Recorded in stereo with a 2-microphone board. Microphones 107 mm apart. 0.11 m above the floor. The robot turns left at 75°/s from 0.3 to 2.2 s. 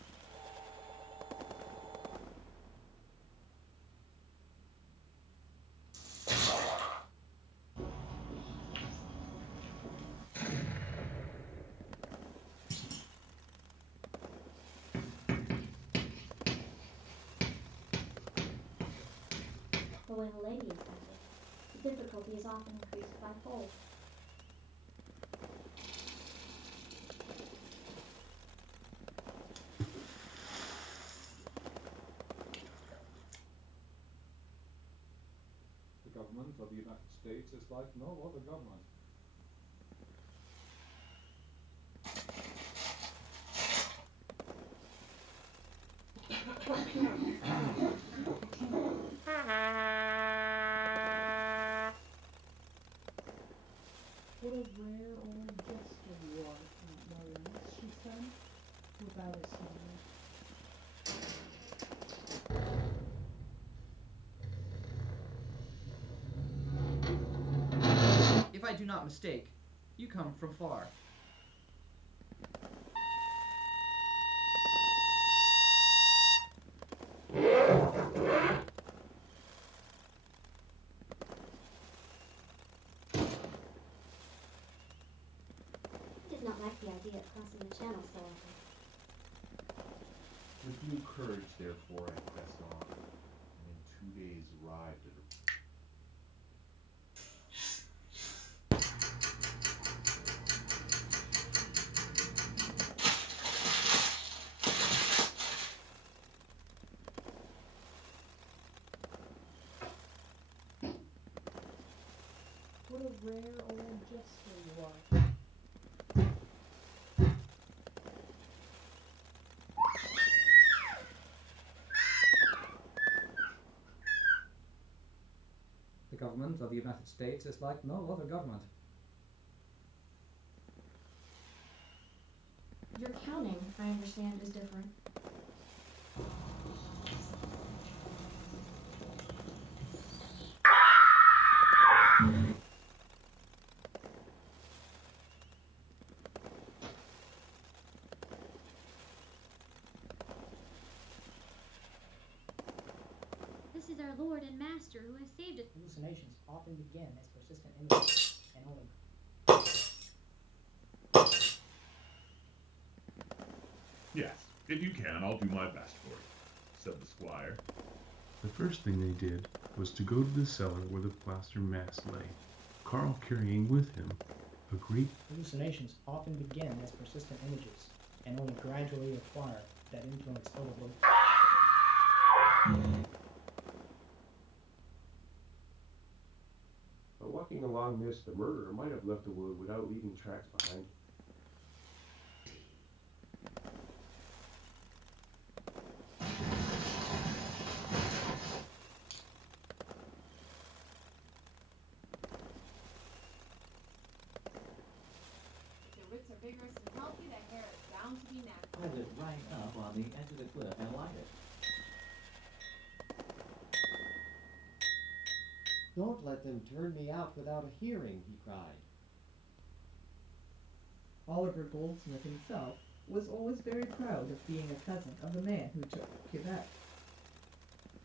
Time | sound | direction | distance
5.9 | a splash | 35° right (ahead or behind) | 2 m
7.8 | a bird | 60° right (ahead or behind) | 2 m
10.3 | an explosion | 15° left (ahead or behind) | 0.6 m
12.7 | a clunk | 35° left (ahead or behind) | 1.3 m
14.9 | writing | 15° left (ahead or behind) | 2.5 m
20.1 | a woman speaking | 40° right (ahead or behind) | 3 m
25.8 | frying | 55° right (ahead or behind) | 4.5 m
29.6 | a splash | centre (ahead or behind) | 1.1 m
36.0 | a man speaking | 65° right (ahead or behind) | 4.5 m
42.0 | cutlery clinking | 70° right (ahead or behind) | 3.5 m
46.2 | throat clearing | 65° right (ahead or behind) | 2.5 m
47.8 | a cat meowing | 65° right (ahead or behind) | 2.5 m
49.3 | a trumpet | 20° right (ahead or behind) | 0.7 m
54.4 | a woman speaking | 60° right (ahead or behind) | 3.5 m
61.0 | a cupboard door | 40° right (ahead or behind) | 0.9 m
62.5 | a sliding door | 45° left (ahead or behind) | 0.5 m
68.5 | a man speaking | 5° right (ahead or behind) | 1.2 m
73.0 | a trumpet | 80° left | 0.5 m
77.3 | a zipper | 15° right (ahead or behind) | 2.5 m
83.1 | an explosion | 75° right (ahead or behind) | 4 m
86.2 | a woman speaking | 70° right (ahead or behind) | 4.5 m
90.6 | a man speaking | 20° right (ahead or behind) | 3 m
95.3 | dripping | 35° right (ahead or behind) | 1.0 m
97.2 | a bird | 60° right (ahead or behind) | 1.7 m
98.7 | ticking | 50° right (ahead or behind) | 1.2 m
103.0 | crumpling | 60° right (ahead or behind) | 3.5 m
109.8 | tapping | 20° left (ahead or behind) | 1.1 m
112.9 | a woman speaking | 35° right (ahead or behind) | 1.9 m
115.1 | a thud | 35° right (ahead or behind) | 2 m
119.8 | a baby crying | 20° right (ahead or behind) | 3.5 m
126.1 | a man speaking | 30° left (ahead or behind) | 1.5 m
133.0 | a woman speaking | centre (ahead or behind) | 4 m
136.2 | a bird | 70° left (ahead or behind) | 1.5 m
140.6 | a scream | 15° left (ahead or behind) | 1.3 m
146.8 | a gunshot | 45° right (ahead or behind) | 2 m
153.7 | a woman speaking | 5° right (ahead or behind) | 1.1 m
155.7 | a man speaking | 30° right (ahead or behind) | 3 m
157.9 | breaking glass | 70° right (ahead or behind) | 2.5 m
164.1 | a man speaking | 10° right (ahead or behind) | 1.4 m
168.4 | a man speaking | 10° left (ahead or behind) | 1.1 m
175.3 | a man speaking | 5° right (ahead or behind) | 2 m
181.0 | a scream | 70° right (ahead or behind) | 4.5 m
187.2 | a man speaking | 35° right (ahead or behind) | 2.5 m
190.6 | crushing | 25° right (ahead or behind) | 0.6 m
192.5 | whispering | 15° right (ahead or behind) | 2 m
196.2 | crumpling | 60° right (ahead or behind) | 4.5 m
199.1 | crushing | 70° left (ahead or behind) | 0.9 m
205.8 | a woman speaking | 75° right (ahead or behind) | 5 m
208.7 | a man speaking | 40° right (ahead or behind) | 4 m
211.6 | a clink | 75° right (ahead or behind) | 4.5 m
216.0 | a man speaking | 50° left (ahead or behind) | 1.9 m
221.3 | a woman speaking | 20° left (ahead or behind) | 2.0 m